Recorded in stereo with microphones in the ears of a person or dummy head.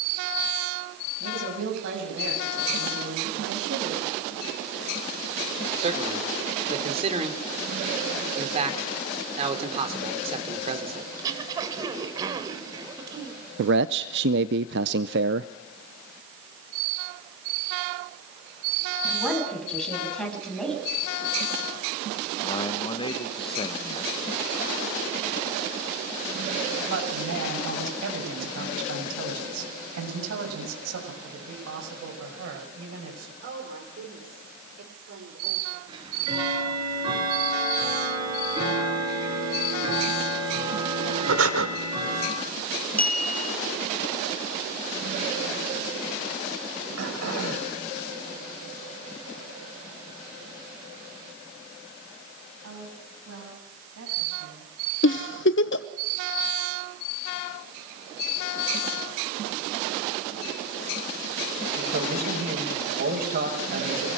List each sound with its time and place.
1.2 s a woman speaking: 70° right (ahead or behind), 10 m
5.8 s a man speaking: 35° right (ahead or behind), 3.5 m
11.1 s throat clearing: 20° right (ahead or behind), 2.5 m
13.6 s a man speaking: 65° right (ahead or behind), 0.6 m
19.0 s a woman speaking: 5° left (ahead or behind), 10 m
22.4 s a man speaking: 30° left (ahead or behind), 1.0 m
26.9 s a man speaking: 85° right, 8 m
31.2 s a man speaking: 85° right, 8 m
33.4 s a woman speaking: 65° right (ahead or behind), 5.5 m
35.9 s ticking: 25° right (ahead or behind), 8 m
41.3 s breathing: 70° right (ahead or behind), 2 m
43.0 s a clink: 15° left (ahead or behind), 2.0 m
47.0 s throat clearing: 85° right, 7 m
52.6 s a woman speaking: 90° right, 9 m
55.0 s a giggle: 55° left (ahead or behind), 0.9 m
61.8 s a man speaking: 55° right (ahead or behind), 6 m